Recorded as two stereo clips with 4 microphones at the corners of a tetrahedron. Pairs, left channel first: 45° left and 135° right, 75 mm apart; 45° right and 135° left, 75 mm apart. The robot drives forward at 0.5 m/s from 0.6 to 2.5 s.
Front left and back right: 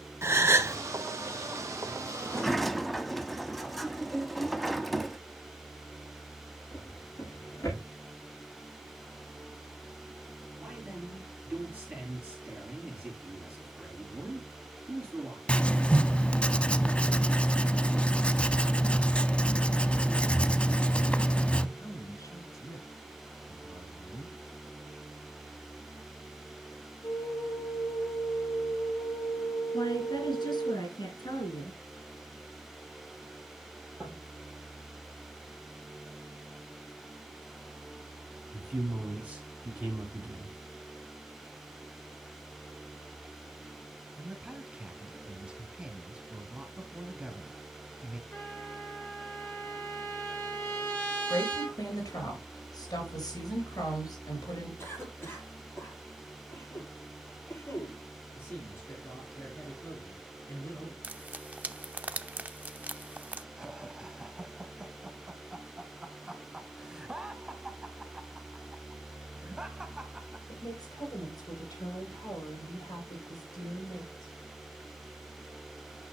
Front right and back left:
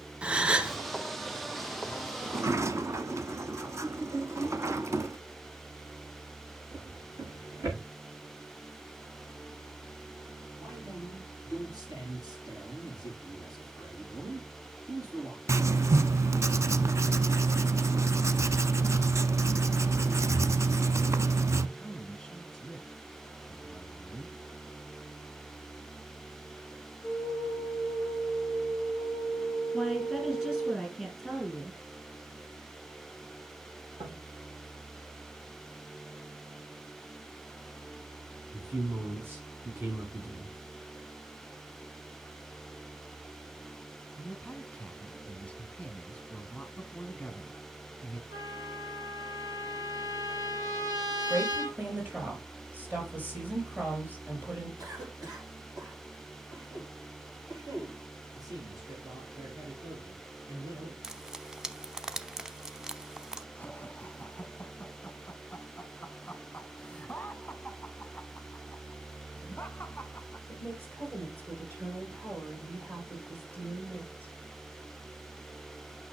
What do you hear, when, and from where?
0.2 s a gasp: 160° right, 0.7 m; by 0.8 s 165° right, 0.8 m
2.2 s a sliding door: 120° left, 0.6 m; by 5.2 s 135° left, 0.7 m
6.7 s a drawer: 90° left, 7 m
10.6 s a man speaking: 155° left, 5 m
15.5 s writing: 115° left, 0.6 m
21.8 s a man speaking: 40° left, 1.7 m
27.0 s a flute: 95° left, 7.5 m
29.7 s a woman speaking: 55° left, 4 m
34.0 s knocking: 135° left, 4.5 m
38.5 s a man speaking: 170° left, 1.3 m
44.2 s a man speaking: 85° right, 1.2 m
48.3 s a trumpet: 110° left, 6.5 m
51.3 s a woman speaking: 75° left, 4.5 m
54.8 s a cough: 105° left, 6.5 m
58.4 s a man speaking: 100° left, 2.5 m
61.0 s frying: 160° right, 0.7 m
63.5 s laughter: 70° right, 1.0 m
70.5 s a woman speaking: 80° left, 6 m